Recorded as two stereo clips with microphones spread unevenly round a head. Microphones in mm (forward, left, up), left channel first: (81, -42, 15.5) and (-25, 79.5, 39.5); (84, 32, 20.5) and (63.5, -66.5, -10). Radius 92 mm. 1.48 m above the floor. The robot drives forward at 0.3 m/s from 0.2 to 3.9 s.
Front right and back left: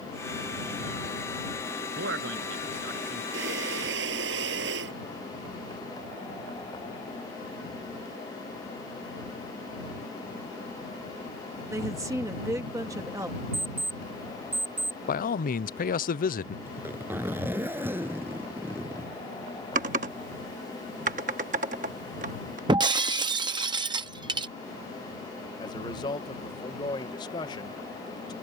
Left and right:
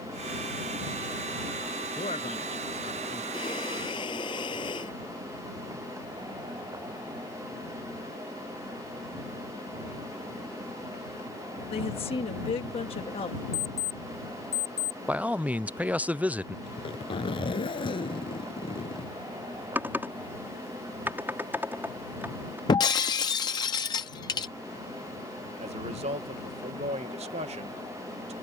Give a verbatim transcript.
You are going to get They had seen a big bunch of elk. By all means, pay us a visit. As a result of the foregoing discussion,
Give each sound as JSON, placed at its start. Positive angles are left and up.
{"t": 2.0, "sound": "a man speaking", "azimuth_deg": 125}
{"t": 3.3, "sound": "breathing", "azimuth_deg": 135}
{"t": 11.7, "sound": "a woman speaking", "azimuth_deg": 60}
{"t": 13.5, "sound": "an alarm clock", "azimuth_deg": 65}
{"t": 15.1, "sound": "a man speaking", "azimuth_deg": -35}
{"t": 16.6, "sound": "a zipper", "azimuth_deg": 55}
{"t": 19.8, "sound": "typing on a keyboard", "azimuth_deg": 170}
{"t": 22.7, "sound": "breaking glass", "azimuth_deg": 80}
{"t": 25.6, "sound": "a man speaking", "azimuth_deg": -115}